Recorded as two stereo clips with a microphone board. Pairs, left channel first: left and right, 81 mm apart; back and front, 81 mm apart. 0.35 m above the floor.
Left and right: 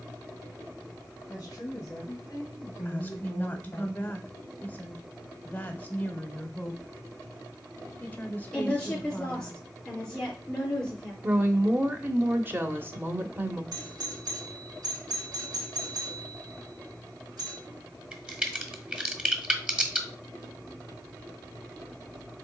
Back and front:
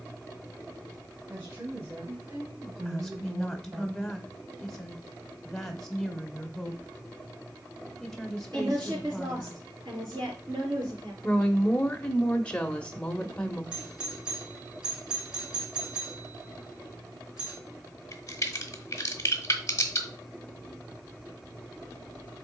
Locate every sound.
1.3 s a woman speaking: 50° left, 3.5 m; by 3.9 s 45° left, 2 m
2.9 s a woman speaking: 100° left, 1.2 m
8.5 s a woman speaking: 15° left, 4.5 m
11.2 s a woman speaking: 120° right, 0.9 m
13.7 s a doorbell: 75° right, 3.5 m
18.1 s a crack: 160° right, 1.1 m